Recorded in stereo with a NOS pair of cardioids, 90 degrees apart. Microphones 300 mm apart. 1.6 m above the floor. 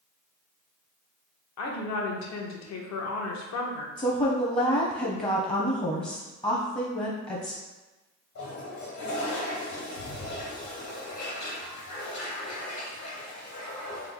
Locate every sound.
1.6 s a woman speaking: 60° left, 0.9 m
4.0 s a woman speaking: 15° left, 0.7 m
8.3 s a toilet flushing: 65° left, 1.5 m